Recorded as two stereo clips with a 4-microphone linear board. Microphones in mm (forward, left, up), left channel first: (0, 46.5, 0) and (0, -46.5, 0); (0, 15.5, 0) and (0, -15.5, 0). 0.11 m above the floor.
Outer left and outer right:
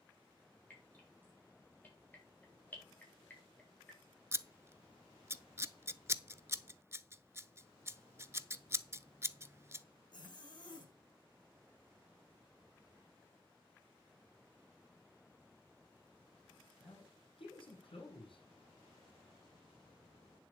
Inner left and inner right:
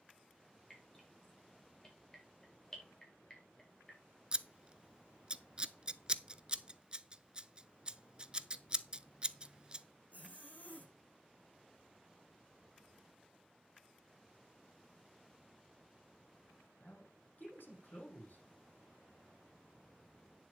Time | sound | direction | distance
0.7 | dripping | 20° left (ahead or behind) | 4.5 m
4.3 | scissors | 30° right (ahead or behind) | 0.5 m
10.1 | a zipper | 55° left (ahead or behind) | 5.5 m
16.8 | a man speaking | 70° left (ahead or behind) | 5.5 m